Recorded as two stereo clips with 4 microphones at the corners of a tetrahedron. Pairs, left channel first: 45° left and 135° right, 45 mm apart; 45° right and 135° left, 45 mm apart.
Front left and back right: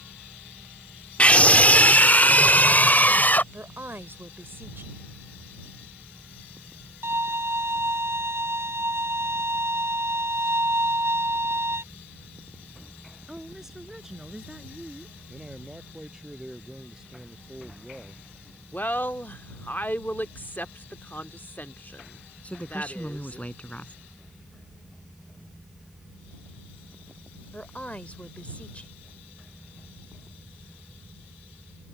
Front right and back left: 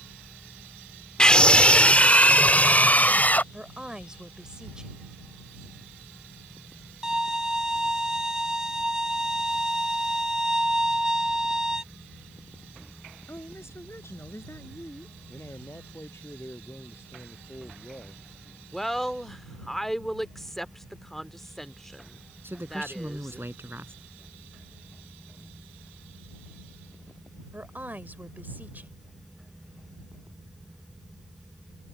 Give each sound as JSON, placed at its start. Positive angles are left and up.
{"t": 1.2, "sound": "a scream", "azimuth_deg": 10}
{"t": 3.5, "sound": "a woman speaking", "azimuth_deg": -155}
{"t": 7.0, "sound": "a violin", "azimuth_deg": -150}
{"t": 13.3, "sound": "a woman speaking", "azimuth_deg": -55}
{"t": 15.3, "sound": "a man speaking", "azimuth_deg": -55}
{"t": 18.7, "sound": "a woman speaking", "azimuth_deg": 35}
{"t": 22.4, "sound": "a man speaking", "azimuth_deg": 105}
{"t": 27.5, "sound": "a woman speaking", "azimuth_deg": 100}